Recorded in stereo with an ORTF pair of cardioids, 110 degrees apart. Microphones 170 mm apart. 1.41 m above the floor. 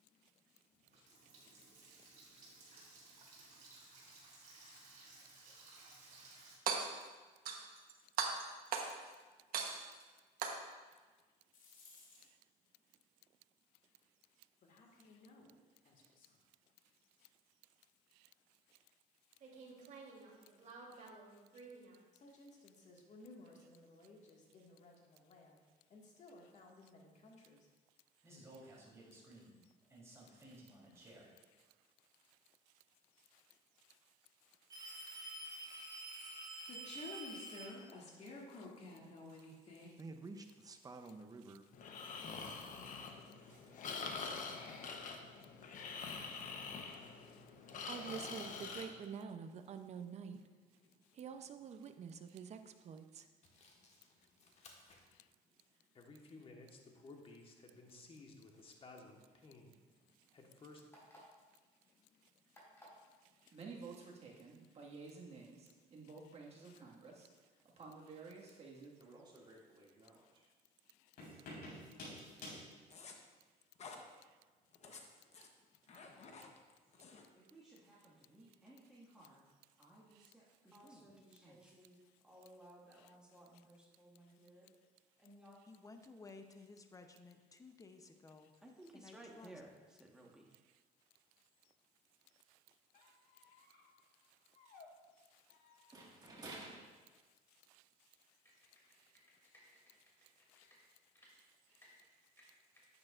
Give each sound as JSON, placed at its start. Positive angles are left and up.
{"t": 0.7, "sound": "a running tap", "azimuth_deg": -50, "distance_m": 4.0}
{"t": 6.7, "sound": "hammering", "azimuth_deg": -65, "distance_m": 1.2}
{"t": 11.5, "sound": "a rattle", "azimuth_deg": 60, "distance_m": 2.0}
{"t": 14.6, "sound": "a man speaking", "azimuth_deg": 60, "distance_m": 2.0}
{"t": 19.4, "sound": "a woman speaking", "azimuth_deg": -50, "distance_m": 3.5}
{"t": 22.1, "sound": "a woman speaking", "azimuth_deg": 50, "distance_m": 2.0}
{"t": 28.2, "sound": "a man speaking", "azimuth_deg": -15, "distance_m": 3.5}
{"t": 34.7, "sound": "a phone ringing", "azimuth_deg": -25, "distance_m": 1.4}
{"t": 36.7, "sound": "a woman speaking", "azimuth_deg": 45, "distance_m": 2.5}
{"t": 40.0, "sound": "a man speaking", "azimuth_deg": -25, "distance_m": 0.8}
{"t": 41.7, "sound": "snoring", "azimuth_deg": 55, "distance_m": 1.0}
{"t": 47.9, "sound": "a woman speaking", "azimuth_deg": -45, "distance_m": 0.7}
{"t": 53.4, "sound": "sawing", "azimuth_deg": 45, "distance_m": 1.5}
{"t": 56.0, "sound": "a man speaking", "azimuth_deg": 35, "distance_m": 1.4}
{"t": 60.9, "sound": "an alarm clock", "azimuth_deg": 15, "distance_m": 4.0}
{"t": 63.5, "sound": "a man speaking", "azimuth_deg": -40, "distance_m": 1.8}
{"t": 69.0, "sound": "a man speaking", "azimuth_deg": -30, "distance_m": 3.5}
{"t": 71.2, "sound": "writing", "azimuth_deg": 65, "distance_m": 4.5}
{"t": 72.9, "sound": "a zipper", "azimuth_deg": 45, "distance_m": 1.0}
{"t": 77.3, "sound": "a woman speaking", "azimuth_deg": -5, "distance_m": 2.0}
{"t": 80.7, "sound": "a woman speaking", "azimuth_deg": -5, "distance_m": 2.5}
{"t": 85.7, "sound": "a woman speaking", "azimuth_deg": 20, "distance_m": 0.8}
{"t": 88.6, "sound": "a woman speaking", "azimuth_deg": -5, "distance_m": 1.4}
{"t": 92.9, "sound": "a squeak", "azimuth_deg": 70, "distance_m": 1.1}
{"t": 95.9, "sound": "a rattle", "azimuth_deg": -25, "distance_m": 1.9}
{"t": 98.5, "sound": "typing on a keyboard", "azimuth_deg": 15, "distance_m": 2.5}